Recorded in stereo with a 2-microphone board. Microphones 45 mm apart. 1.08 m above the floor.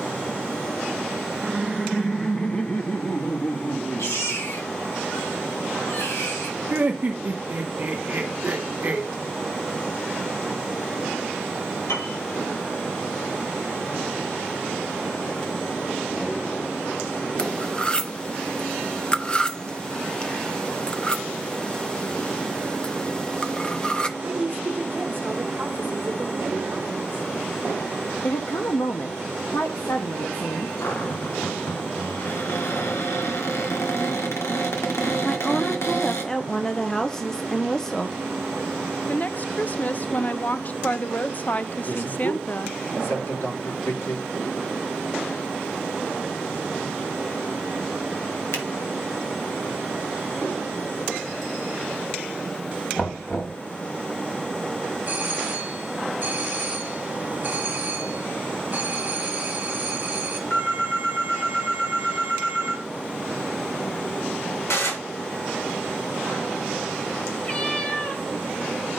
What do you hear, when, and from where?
1.4 s laughter: 15° right (ahead or behind), 0.9 m; by 5.0 s 50° left (ahead or behind), 3 m
4.0 s a baby crying: 85° left, 3.5 m
6.7 s laughter: 40° right (ahead or behind), 0.8 m
11.9 s a piano: 80° left, 6 m
17.4 s cutlery clinking: 20° left (ahead or behind), 0.8 m
24.2 s a woman speaking: 45° right (ahead or behind), 1.2 m
28.2 s a woman speaking: 70° left (ahead or behind), 1.1 m
30.8 s a cupboard door: 80° left, 1.8 m
35.2 s a woman speaking: 10° left (ahead or behind), 0.6 m
39.1 s a woman speaking: 40° left (ahead or behind), 0.5 m
41.9 s a man speaking: 70° left (ahead or behind), 3.5 m
48.5 s a finger snap: 70° left (ahead or behind), 1.5 m
53.0 s knocking: 30° left (ahead or behind), 2 m
55.1 s a doorbell: 40° right (ahead or behind), 1.6 m
60.5 s a phone ringing: 65° left (ahead or behind), 2 m
64.7 s dishes clattering: 80° left, 3 m
67.4 s a cat meowing: 30° left (ahead or behind), 1.6 m